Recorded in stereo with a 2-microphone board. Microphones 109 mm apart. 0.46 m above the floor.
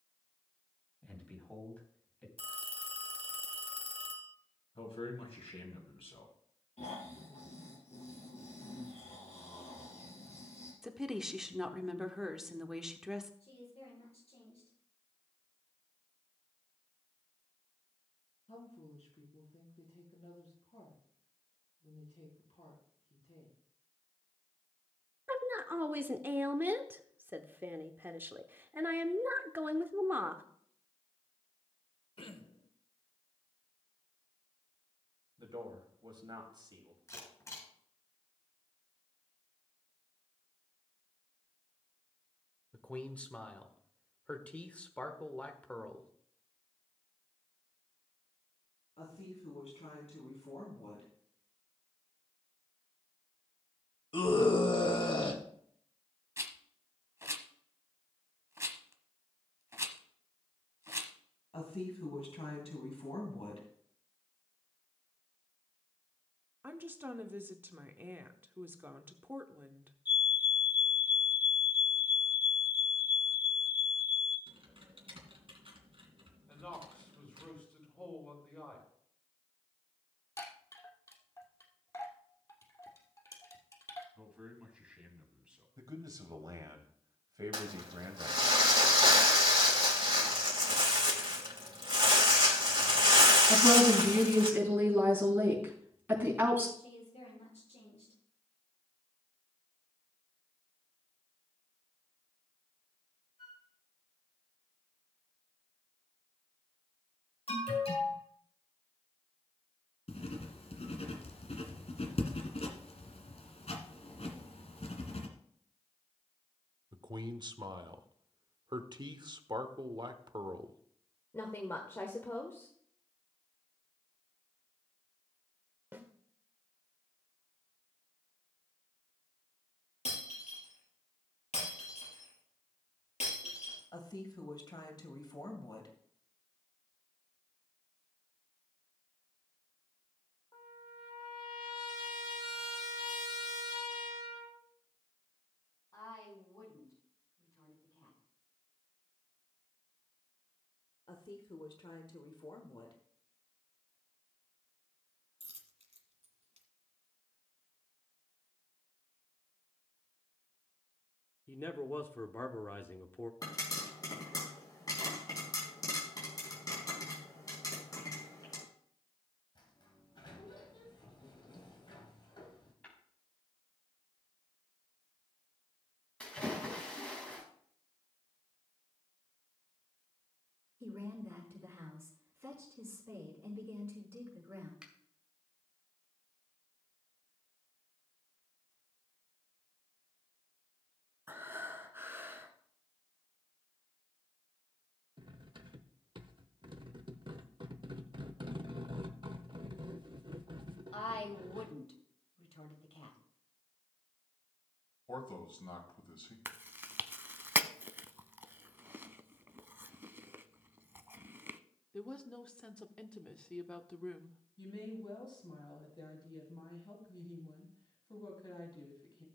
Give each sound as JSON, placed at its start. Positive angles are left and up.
{"t": 1.0, "sound": "a man speaking", "side_deg": 10, "distance_m": 3.0}
{"t": 2.4, "sound": "a phone ringing", "side_deg": -60, "distance_m": 1.3}
{"t": 4.8, "sound": "a man speaking", "side_deg": 65, "distance_m": 3.0}
{"t": 6.8, "sound": "snoring", "side_deg": 90, "distance_m": 4.0}
{"t": 10.8, "sound": "a woman speaking", "side_deg": -5, "distance_m": 1.0}
{"t": 13.4, "sound": "a woman speaking", "side_deg": 65, "distance_m": 7.0}
{"t": 18.5, "sound": "a woman speaking", "side_deg": 80, "distance_m": 5.0}
{"t": 25.3, "sound": "a woman speaking", "side_deg": -20, "distance_m": 0.8}
{"t": 32.2, "sound": "throat clearing", "side_deg": 55, "distance_m": 0.8}
{"t": 35.4, "sound": "a man speaking", "side_deg": -45, "distance_m": 3.0}
{"t": 37.1, "sound": "a camera shutter", "side_deg": 30, "distance_m": 5.5}
{"t": 42.7, "sound": "a man speaking", "side_deg": 15, "distance_m": 1.2}
{"t": 49.0, "sound": "a woman speaking", "side_deg": 75, "distance_m": 4.5}
{"t": 54.1, "sound": "a scream", "side_deg": 55, "distance_m": 2.5}
{"t": 56.4, "sound": "a rattle", "side_deg": -25, "distance_m": 1.0}
{"t": 61.5, "sound": "a woman speaking", "side_deg": 65, "distance_m": 2.5}
{"t": 66.6, "sound": "a woman speaking", "side_deg": -20, "distance_m": 0.9}
{"t": 70.0, "sound": "a fire alarm", "side_deg": 40, "distance_m": 3.0}
{"t": 74.5, "sound": "typing on a keyboard", "side_deg": -55, "distance_m": 3.0}
{"t": 76.5, "sound": "a man speaking", "side_deg": 10, "distance_m": 5.0}
{"t": 80.4, "sound": "a chime", "side_deg": 30, "distance_m": 2.5}
{"t": 84.2, "sound": "a man speaking", "side_deg": -10, "distance_m": 3.5}
{"t": 85.8, "sound": "a man speaking", "side_deg": -35, "distance_m": 2.0}
{"t": 87.5, "sound": "crumpling", "side_deg": -55, "distance_m": 2.5}
{"t": 93.5, "sound": "a woman speaking", "side_deg": -20, "distance_m": 4.5}
{"t": 96.8, "sound": "a woman speaking", "side_deg": 85, "distance_m": 7.5}
{"t": 103.4, "sound": "a flute", "side_deg": 85, "distance_m": 6.5}
{"t": 107.5, "sound": "an alarm", "side_deg": 65, "distance_m": 6.5}
{"t": 110.1, "sound": "writing", "side_deg": 75, "distance_m": 1.8}
{"t": 116.9, "sound": "a man speaking", "side_deg": -45, "distance_m": 0.9}
{"t": 121.3, "sound": "a woman speaking", "side_deg": 25, "distance_m": 1.2}
{"t": 125.9, "sound": "a snare drum", "side_deg": -20, "distance_m": 1.5}
{"t": 130.1, "sound": "breaking glass", "side_deg": 80, "distance_m": 6.5}
{"t": 133.9, "sound": "a woman speaking", "side_deg": 40, "distance_m": 2.5}
{"t": 140.5, "sound": "a trumpet", "side_deg": 45, "distance_m": 3.0}
{"t": 145.9, "sound": "a woman speaking", "side_deg": 40, "distance_m": 4.5}
{"t": 151.1, "sound": "a woman speaking", "side_deg": 45, "distance_m": 1.1}
{"t": 155.4, "sound": "a dropped coin", "side_deg": -80, "distance_m": 1.5}
{"t": 161.5, "sound": "a man speaking", "side_deg": 20, "distance_m": 0.7}
{"t": 163.4, "sound": "a pop", "side_deg": 35, "distance_m": 4.0}
{"t": 169.6, "sound": "a sliding door", "side_deg": 45, "distance_m": 1.9}
{"t": 172.8, "sound": "tapping", "side_deg": 15, "distance_m": 4.0}
{"t": 176.2, "sound": "a splash", "side_deg": 10, "distance_m": 4.0}
{"t": 180.8, "sound": "a woman speaking", "side_deg": -20, "distance_m": 5.5}
{"t": 184.8, "sound": "a finger snap", "side_deg": -10, "distance_m": 2.0}
{"t": 191.3, "sound": "breathing", "side_deg": -20, "distance_m": 1.5}
{"t": 195.2, "sound": "cutlery clinking", "side_deg": -45, "distance_m": 0.7}
{"t": 200.9, "sound": "a woman speaking", "side_deg": 65, "distance_m": 2.0}
{"t": 205.1, "sound": "a man speaking", "side_deg": 50, "distance_m": 2.5}
{"t": 206.4, "sound": "chewing", "side_deg": -20, "distance_m": 0.6}
{"t": 211.9, "sound": "a woman speaking", "side_deg": 10, "distance_m": 0.8}
{"t": 214.6, "sound": "a woman speaking", "side_deg": 45, "distance_m": 3.5}